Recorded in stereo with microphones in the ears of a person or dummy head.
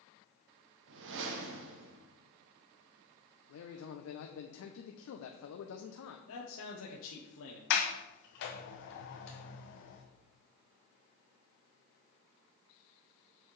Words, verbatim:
Larry Donovan, I've been tempted to kill that fellow a dozen times. That sounds like a cheap fling.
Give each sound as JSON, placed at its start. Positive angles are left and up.
{"t": 0.9, "sound": "a whoosh", "side_deg": -65, "distance_m": 0.8}
{"t": 3.5, "sound": "a man speaking", "side_deg": 80, "distance_m": 0.7}
{"t": 6.3, "sound": "a man speaking", "side_deg": 75, "distance_m": 1.0}
{"t": 7.7, "sound": "a sliding door", "side_deg": 65, "distance_m": 0.9}